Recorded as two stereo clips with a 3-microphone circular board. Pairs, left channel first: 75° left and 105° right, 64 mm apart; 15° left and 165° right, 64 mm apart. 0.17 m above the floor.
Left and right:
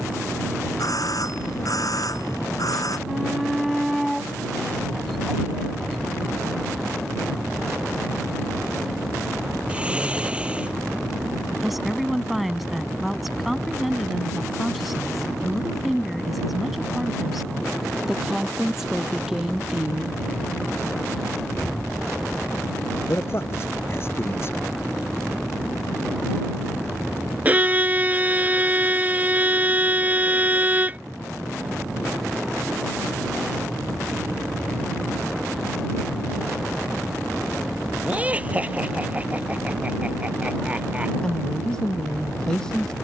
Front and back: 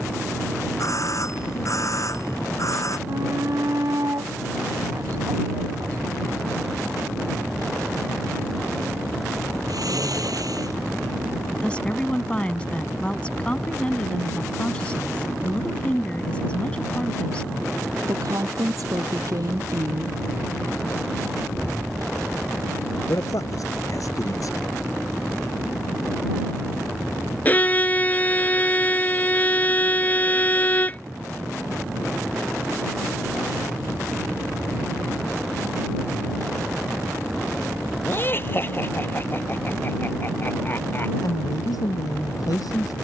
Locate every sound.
0.8 s a doorbell: 50° left
3.1 s a shout: 165° left
9.7 s snoring: straight behind
11.6 s a woman speaking: 20° right
18.1 s a woman speaking: 170° left
21.4 s an explosion: 85° left
23.1 s a man speaking: 30° left
27.4 s a violin: 45° right
38.0 s laughter: 40° right
41.2 s a woman speaking: 5° right